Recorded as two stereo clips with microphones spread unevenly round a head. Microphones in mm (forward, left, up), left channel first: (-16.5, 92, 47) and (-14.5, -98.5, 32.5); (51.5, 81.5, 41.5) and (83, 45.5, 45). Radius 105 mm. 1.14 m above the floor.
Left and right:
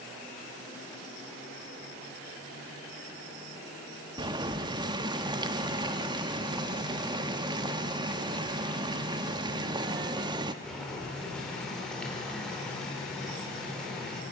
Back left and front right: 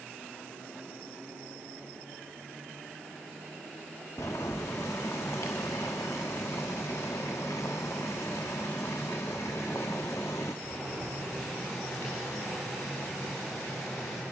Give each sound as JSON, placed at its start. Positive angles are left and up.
{"t": 4.2, "sound": "boiling", "azimuth_deg": -160, "distance_m": 0.9}
{"t": 10.6, "sound": "boiling", "azimuth_deg": 180, "distance_m": 5.0}